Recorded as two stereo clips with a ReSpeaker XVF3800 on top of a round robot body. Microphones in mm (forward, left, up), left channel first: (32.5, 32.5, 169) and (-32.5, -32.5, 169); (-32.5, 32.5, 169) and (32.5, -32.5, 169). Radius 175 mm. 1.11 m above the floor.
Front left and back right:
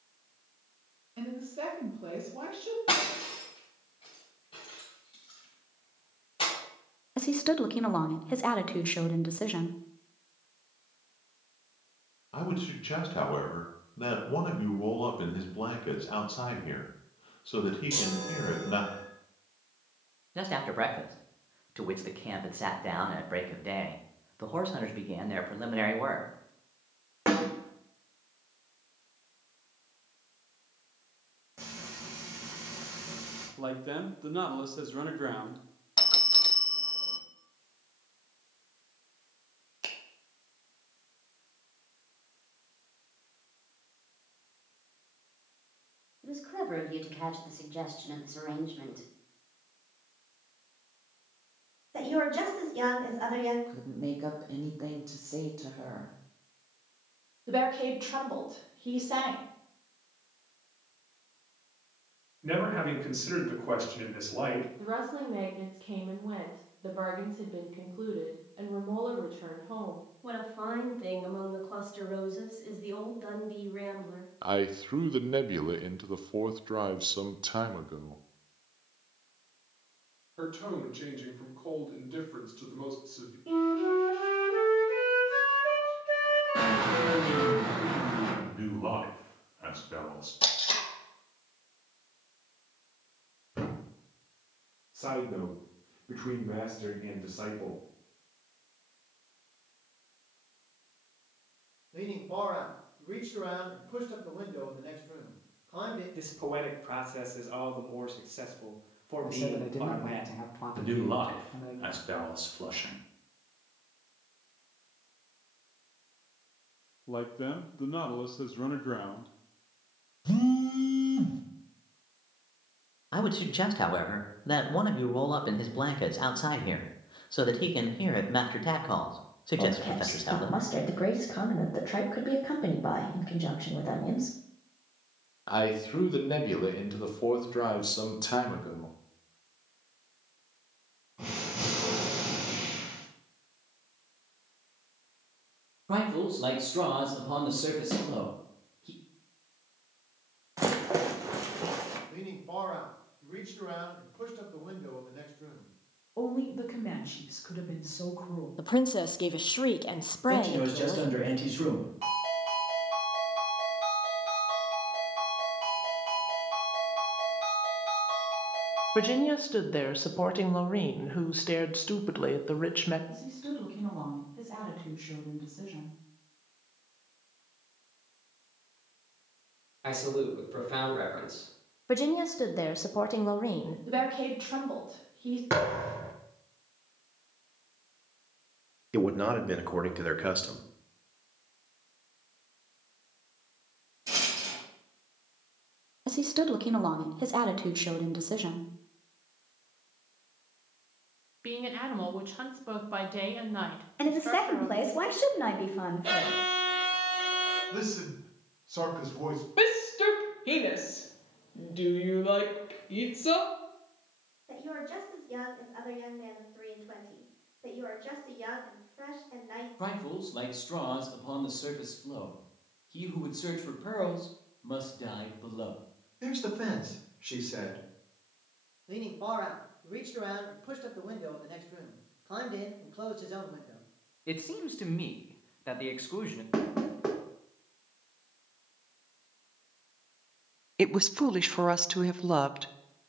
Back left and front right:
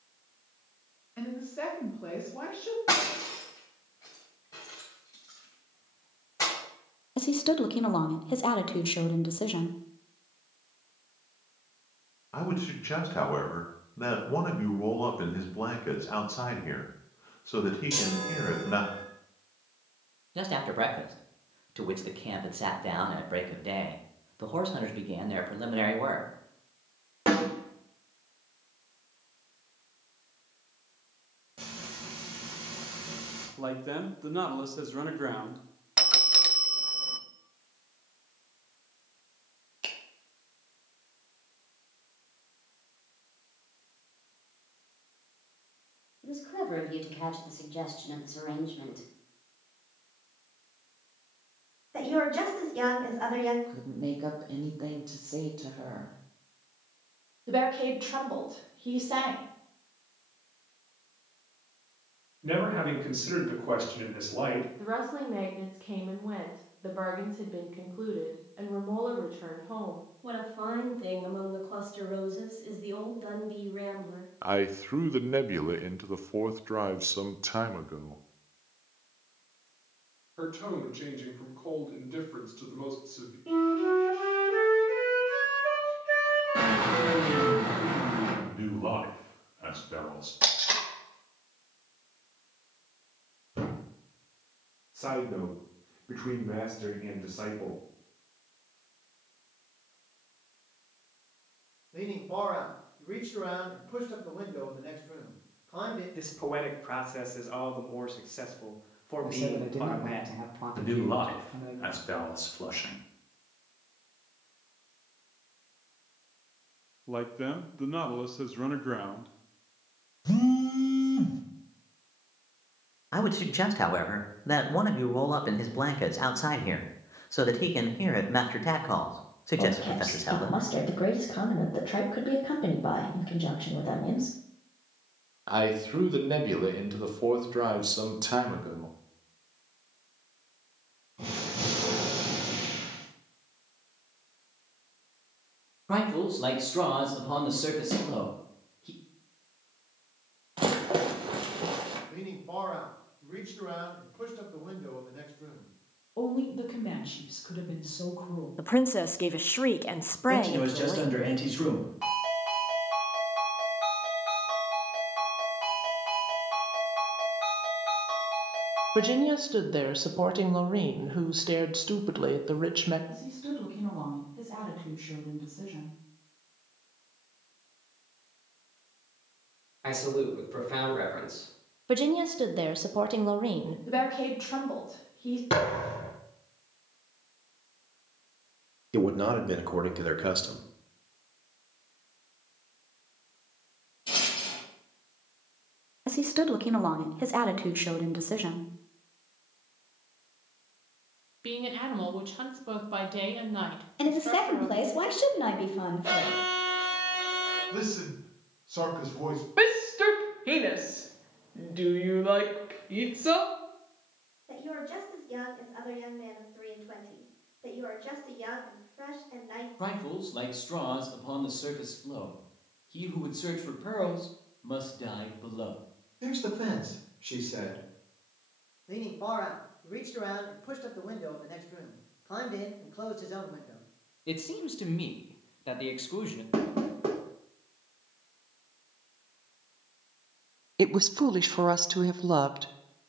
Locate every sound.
1.2 s a woman speaking: 150° right, 1.8 m
2.9 s breaking glass: 80° left, 1.5 m
7.2 s a woman speaking: 120° left, 0.7 m
12.3 s a man speaking: 70° left, 1.0 m
17.9 s a chime: 130° right, 3.5 m
20.4 s a man speaking: 65° right, 1.0 m
27.3 s a snare drum: 75° right, 3.5 m
31.6 s frying: 70° right, 1.6 m
33.6 s a man speaking: 95° right, 0.9 m
36.0 s a bell: 30° left, 0.6 m
39.8 s a finger snap: 85° right, 0.7 m
46.2 s a woman speaking: 155° left, 2 m
51.9 s a woman speaking: 120° right, 4.5 m
53.7 s a woman speaking: 85° right, 1.1 m
57.5 s a woman speaking: 85° right, 2.0 m
62.4 s a man speaking: 75° right, 3 m
64.8 s a woman speaking: 115° right, 1.2 m
70.2 s a woman speaking: 60° right, 3 m
74.4 s a man speaking: 105° right, 0.5 m
80.4 s a man speaking: 105° right, 3 m
83.5 s a flute: 120° right, 4 m
86.5 s a drill: 90° right, 3 m
88.4 s a man speaking: 70° right, 3.5 m
90.4 s tape being pulled: 30° left, 1.4 m
93.5 s a thud: 55° right, 2.5 m
94.9 s a man speaking: 115° right, 2 m
101.9 s a man speaking: 125° right, 2.5 m
106.2 s a man speaking: 145° right, 1.6 m
109.2 s a man speaking: 15° right, 1.0 m
110.8 s a man speaking: 160° right, 1.6 m
117.1 s a man speaking: 35° left, 0.7 m
120.2 s a phone buzzing: 85° left, 1.0 m
123.1 s a man speaking: 80° left, 0.9 m
129.6 s a woman speaking: 105° left, 0.8 m
135.5 s a man speaking: straight ahead, 1.0 m
141.2 s an explosion: 60° right, 3 m
145.9 s a man speaking: 135° right, 1.4 m
147.9 s a snare drum: 55° right, 2.5 m
150.6 s a rattle: 75° right, 1.0 m
152.1 s a man speaking: 110° right, 4 m
156.2 s a woman speaking: 110° left, 1.3 m
158.6 s a woman speaking: 70° left, 0.5 m
160.3 s a man speaking: 130° right, 4 m
162.0 s a ringtone: 125° right, 3.5 m
168.9 s a woman speaking: 25° right, 0.9 m
173.1 s a woman speaking: 65° right, 3 m
179.8 s a man speaking: 105° right, 4 m
181.9 s a woman speaking: 15° right, 0.6 m
183.9 s a woman speaking: 175° right, 2.5 m
185.5 s a thud: 155° left, 1.7 m
188.9 s a man speaking: 60° right, 0.9 m
194.1 s a rattle: 170° left, 1.9 m
196.1 s a woman speaking: 110° right, 0.8 m
201.4 s a woman speaking: 65° right, 0.9 m
204.0 s a woman speaking: 115° left, 1.0 m
206.0 s a violin: 110° right, 2 m
207.7 s a man speaking: 85° right, 1.8 m
209.6 s a shout: 30° left, 0.9 m
214.5 s a woman speaking: 85° right, 4.5 m
219.8 s a man speaking: 90° left, 1.2 m
226.2 s a man speaking: 60° right, 2 m
228.9 s a man speaking: 170° right, 1.8 m
234.3 s a man speaking: 120° left, 0.7 m
236.5 s knocking: 50° right, 1.3 m
240.8 s a woman speaking: 55° right, 0.5 m